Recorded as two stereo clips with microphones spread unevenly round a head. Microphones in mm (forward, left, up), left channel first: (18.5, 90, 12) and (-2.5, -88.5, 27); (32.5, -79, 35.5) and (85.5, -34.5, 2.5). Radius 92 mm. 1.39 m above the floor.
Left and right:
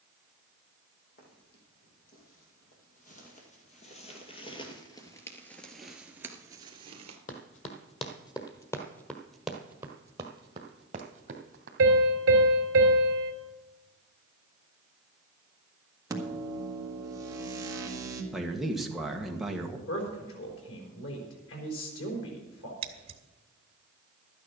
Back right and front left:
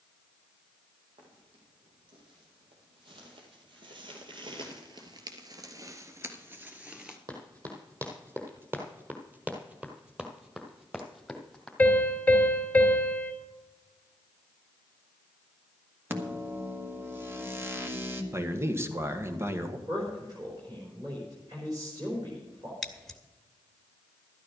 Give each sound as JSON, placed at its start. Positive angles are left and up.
{"t": 1.2, "sound": "footsteps", "azimuth_deg": 45, "distance_m": 4.5}
{"t": 7.3, "sound": "running footsteps", "azimuth_deg": 115, "distance_m": 1.8}
{"t": 11.8, "sound": "a piano", "azimuth_deg": -80, "distance_m": 3.0}
{"t": 16.1, "sound": "a microwave", "azimuth_deg": -25, "distance_m": 1.7}
{"t": 18.3, "sound": "a man speaking", "azimuth_deg": -5, "distance_m": 1.6}
{"t": 19.9, "sound": "a man speaking", "azimuth_deg": 100, "distance_m": 4.0}
{"t": 22.8, "sound": "scissors", "azimuth_deg": -115, "distance_m": 1.0}